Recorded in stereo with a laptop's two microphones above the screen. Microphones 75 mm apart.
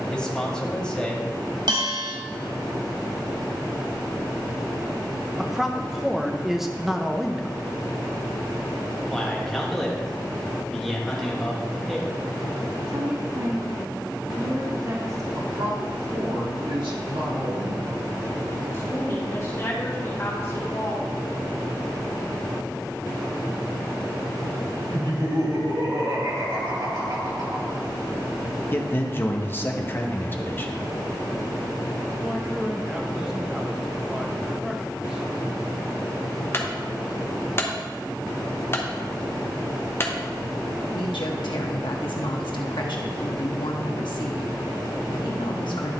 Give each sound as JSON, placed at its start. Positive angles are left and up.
{"t": 0.1, "sound": "a man speaking", "side_deg": 10, "distance_m": 1.4}
{"t": 1.7, "sound": "a bell", "side_deg": -65, "distance_m": 2.5}
{"t": 5.4, "sound": "a man speaking", "side_deg": -5, "distance_m": 0.6}
{"t": 9.1, "sound": "a man speaking", "side_deg": 5, "distance_m": 1.3}
{"t": 12.9, "sound": "a woman speaking", "side_deg": -40, "distance_m": 1.3}
{"t": 15.3, "sound": "a man speaking", "side_deg": -75, "distance_m": 2.5}
{"t": 18.7, "sound": "a woman speaking", "side_deg": 35, "distance_m": 2.5}
{"t": 24.9, "sound": "laughter", "side_deg": -75, "distance_m": 3.5}
{"t": 28.7, "sound": "a man speaking", "side_deg": 25, "distance_m": 0.6}
{"t": 32.2, "sound": "a man speaking", "side_deg": -10, "distance_m": 0.9}
{"t": 36.5, "sound": "a clunk", "side_deg": 30, "distance_m": 0.9}
{"t": 40.9, "sound": "a woman speaking", "side_deg": 75, "distance_m": 1.2}